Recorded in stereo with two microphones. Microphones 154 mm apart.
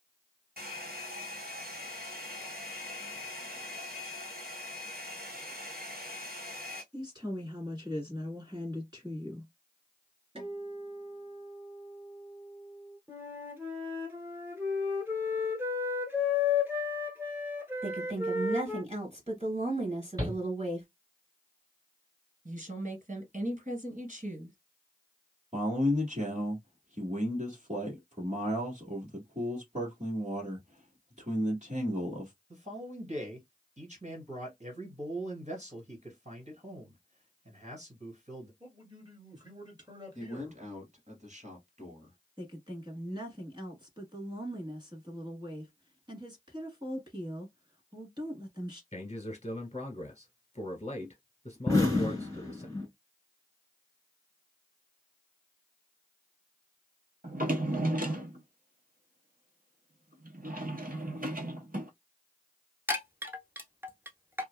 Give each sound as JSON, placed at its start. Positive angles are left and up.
{"t": 0.6, "sound": "a hair dryer", "side_deg": -80, "distance_m": 1.7}
{"t": 6.9, "sound": "a woman speaking", "side_deg": -25, "distance_m": 1.7}
{"t": 10.3, "sound": "a guitar", "side_deg": -35, "distance_m": 1.8}
{"t": 13.1, "sound": "a flute", "side_deg": -15, "distance_m": 1.0}
{"t": 17.8, "sound": "a woman speaking", "side_deg": -45, "distance_m": 2.0}
{"t": 20.2, "sound": "a shout", "side_deg": -20, "distance_m": 1.9}
{"t": 22.4, "sound": "a woman speaking", "side_deg": -55, "distance_m": 1.9}
{"t": 25.5, "sound": "a man speaking", "side_deg": -45, "distance_m": 1.5}
{"t": 32.5, "sound": "a man speaking", "side_deg": -50, "distance_m": 2.0}
{"t": 38.6, "sound": "a man speaking", "side_deg": -25, "distance_m": 2.0}
{"t": 40.1, "sound": "a man speaking", "side_deg": -50, "distance_m": 1.6}
{"t": 42.4, "sound": "a woman speaking", "side_deg": -30, "distance_m": 1.3}
{"t": 48.9, "sound": "a man speaking", "side_deg": 40, "distance_m": 1.4}
{"t": 51.7, "sound": "an explosion", "side_deg": 20, "distance_m": 1.8}
{"t": 57.2, "sound": "a drawer", "side_deg": -70, "distance_m": 0.7}
{"t": 62.9, "sound": "a chime", "side_deg": -15, "distance_m": 0.9}